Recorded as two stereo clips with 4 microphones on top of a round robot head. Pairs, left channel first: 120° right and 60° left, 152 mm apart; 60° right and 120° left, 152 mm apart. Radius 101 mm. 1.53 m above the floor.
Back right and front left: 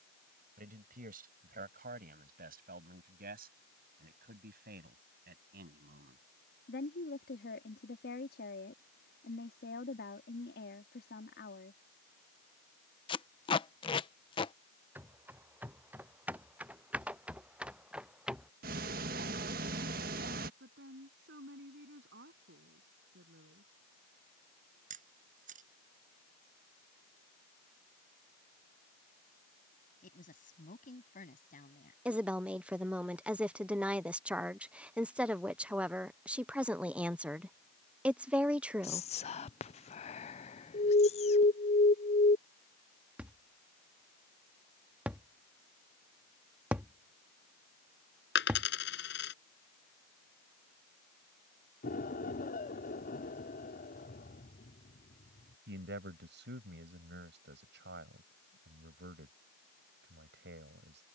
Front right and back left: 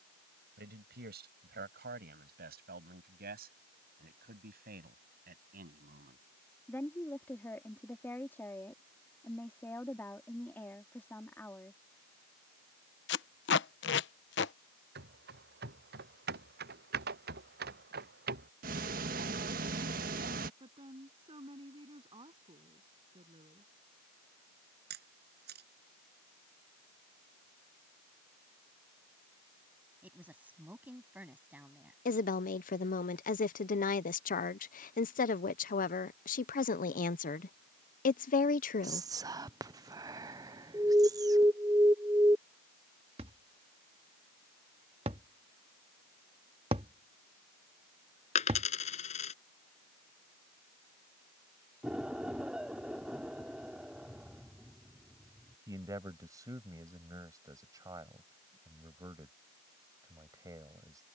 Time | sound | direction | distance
0.6 | a man speaking | 95° left | ?
6.7 | a woman speaking | 140° right | ?
13.1 | tape being pulled | 60° right | ?
14.9 | running footsteps | 140° left | ?
18.6 | ticking | 90° left | ?
20.6 | a woman speaking | 60° left | ?
24.9 | a camera shutter | 100° left | ?
30.0 | a woman speaking | 160° right | ?
32.0 | a woman speaking | 25° right | ?
38.8 | whispering | 170° right | ?
40.7 | an alarm | 165° right | ?
43.2 | a thud | 135° left | ?
48.4 | a dropped coin | 105° right | ?
51.8 | an explosion | 155° right | ?
55.7 | a man speaking | 50° left | ?